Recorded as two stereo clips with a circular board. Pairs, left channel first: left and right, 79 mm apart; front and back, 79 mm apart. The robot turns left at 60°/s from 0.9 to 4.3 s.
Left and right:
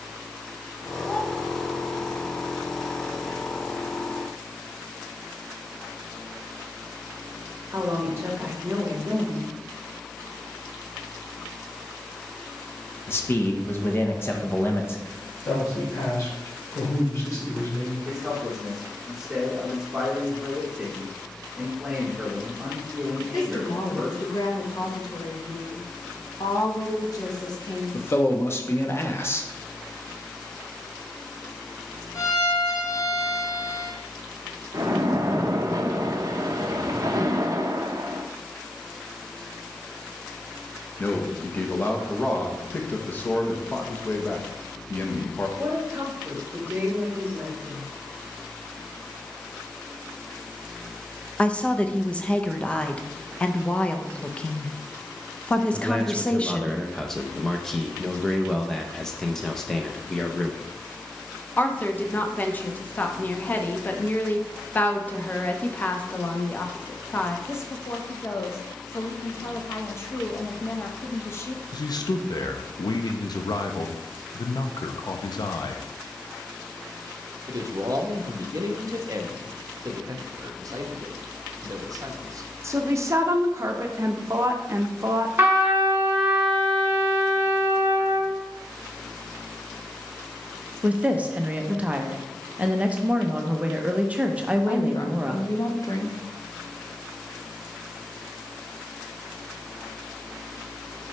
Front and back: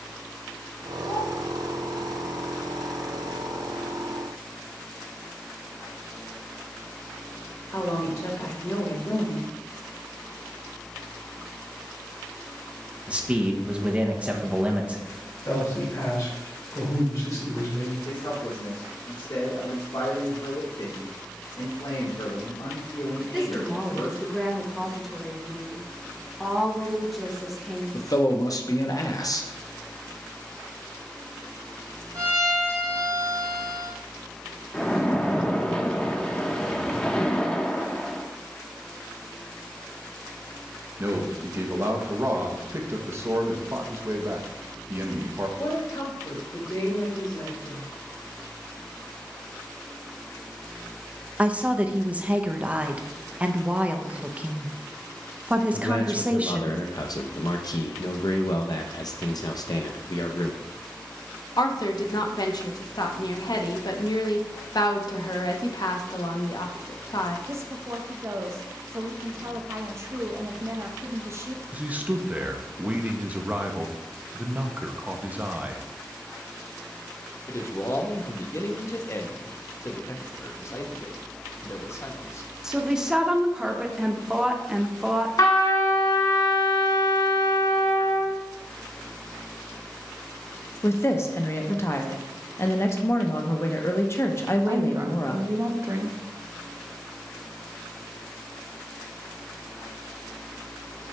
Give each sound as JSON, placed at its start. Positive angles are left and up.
{"t": 1.0, "sound": "a child speaking", "azimuth_deg": 15, "distance_m": 2.5}
{"t": 7.7, "sound": "a woman speaking", "azimuth_deg": -40, "distance_m": 1.3}
{"t": 13.1, "sound": "a man speaking", "azimuth_deg": 115, "distance_m": 0.9}
{"t": 15.4, "sound": "a man speaking", "azimuth_deg": 45, "distance_m": 3.5}
{"t": 18.1, "sound": "a man speaking", "azimuth_deg": -5, "distance_m": 2.5}
{"t": 23.3, "sound": "a woman speaking", "azimuth_deg": 90, "distance_m": 1.3}
{"t": 27.9, "sound": "a man speaking", "azimuth_deg": 35, "distance_m": 0.9}
{"t": 32.1, "sound": "a violin", "azimuth_deg": 135, "distance_m": 1.8}
{"t": 34.7, "sound": "a splash", "azimuth_deg": -75, "distance_m": 0.6}
{"t": 41.0, "sound": "a man speaking", "azimuth_deg": 150, "distance_m": 0.9}
{"t": 45.6, "sound": "a woman speaking", "azimuth_deg": -30, "distance_m": 1.5}
{"t": 51.4, "sound": "a woman speaking", "azimuth_deg": 140, "distance_m": 0.6}
{"t": 55.7, "sound": "a man speaking", "azimuth_deg": 5, "distance_m": 0.6}
{"t": 61.6, "sound": "a woman speaking", "azimuth_deg": 25, "distance_m": 0.8}
{"t": 67.5, "sound": "a woman speaking", "azimuth_deg": 135, "distance_m": 1.1}
{"t": 71.7, "sound": "a man speaking", "azimuth_deg": 110, "distance_m": 0.6}
{"t": 77.5, "sound": "a man speaking", "azimuth_deg": -50, "distance_m": 0.8}
{"t": 82.6, "sound": "a woman speaking", "azimuth_deg": -105, "distance_m": 0.7}
{"t": 85.4, "sound": "a trumpet", "azimuth_deg": -25, "distance_m": 1.6}
{"t": 90.8, "sound": "a woman speaking", "azimuth_deg": -25, "distance_m": 0.7}
{"t": 94.7, "sound": "a woman speaking", "azimuth_deg": 130, "distance_m": 0.9}